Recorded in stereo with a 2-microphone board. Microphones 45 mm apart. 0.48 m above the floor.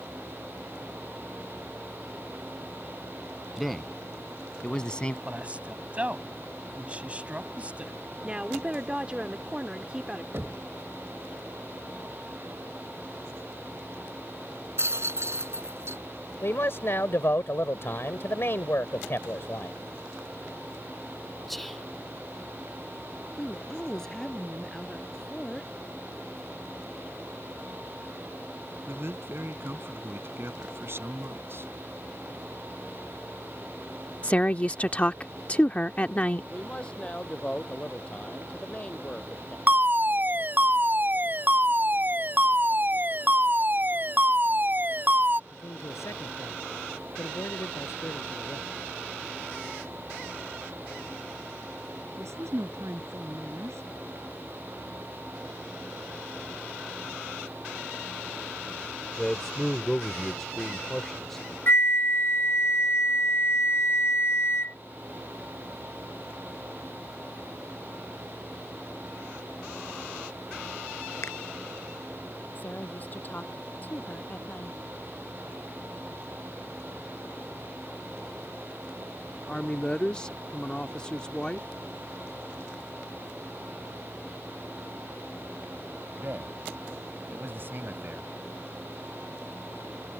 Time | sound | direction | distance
3.6 | a man speaking | 5° left (ahead or behind) | ?
5.2 | a man speaking | 25° right (ahead or behind) | ?
8.2 | a woman speaking | 25° right (ahead or behind) | ?
10.3 | knocking | 60° right (ahead or behind) | ?
14.8 | a rattle | 65° right (ahead or behind) | ?
16.4 | a man speaking | 60° left (ahead or behind) | ?
21.5 | whispering | centre (ahead or behind) | ?
23.4 | a woman speaking | 15° left (ahead or behind) | ?
28.9 | a man speaking | 55° right (ahead or behind) | ?
34.2 | a woman speaking | 30° left (ahead or behind) | ?
36.5 | a man speaking | 20° left (ahead or behind) | ?
39.7 | a fire alarm | 40° right (ahead or behind) | ?
45.5 | a man speaking | 75° left (ahead or behind) | ?
52.2 | a woman speaking | 80° right | ?
59.2 | a man speaking | 10° left (ahead or behind) | ?
61.7 | a flute | 50° left (ahead or behind) | ?
71.2 | a finger snap | 75° left (ahead or behind) | ?
72.5 | a woman speaking | 40° left (ahead or behind) | ?
79.5 | a woman speaking | 20° left (ahead or behind) | ?
86.2 | a man speaking | 50° right (ahead or behind) | ?